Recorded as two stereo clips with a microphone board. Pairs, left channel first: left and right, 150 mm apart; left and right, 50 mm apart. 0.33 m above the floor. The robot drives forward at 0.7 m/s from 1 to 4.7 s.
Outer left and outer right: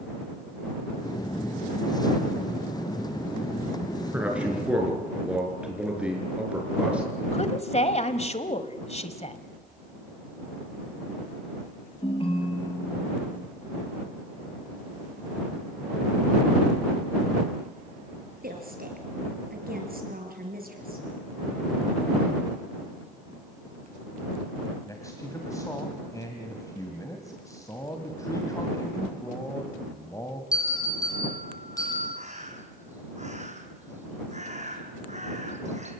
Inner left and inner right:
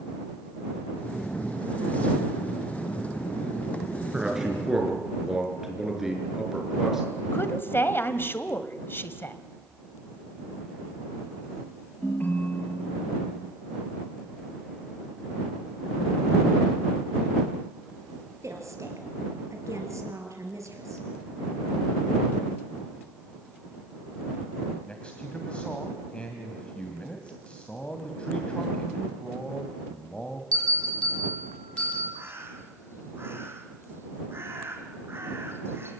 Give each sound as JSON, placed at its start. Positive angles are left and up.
{"t": 4.1, "sound": "a man speaking", "side_deg": -10, "distance_m": 6.0}
{"t": 7.3, "sound": "a woman speaking", "side_deg": 45, "distance_m": 1.8}
{"t": 12.0, "sound": "a ringtone", "side_deg": 35, "distance_m": 4.0}
{"t": 18.4, "sound": "a woman speaking", "side_deg": -80, "distance_m": 5.5}
{"t": 24.9, "sound": "a man speaking", "side_deg": 20, "distance_m": 2.5}
{"t": 30.5, "sound": "a bell", "side_deg": 25, "distance_m": 9.0}
{"t": 32.1, "sound": "a bird", "side_deg": -50, "distance_m": 3.0}